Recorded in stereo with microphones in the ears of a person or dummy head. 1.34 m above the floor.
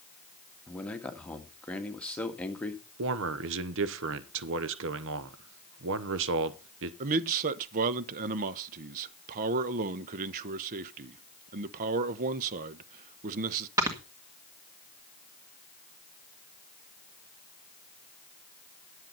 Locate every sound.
0.7 s a man speaking: 15° left (ahead or behind), 1.5 m
3.0 s a man speaking: 55° right (ahead or behind), 0.8 m
7.0 s a man speaking: 40° right (ahead or behind), 0.8 m
13.8 s snoring: 20° right (ahead or behind), 1.6 m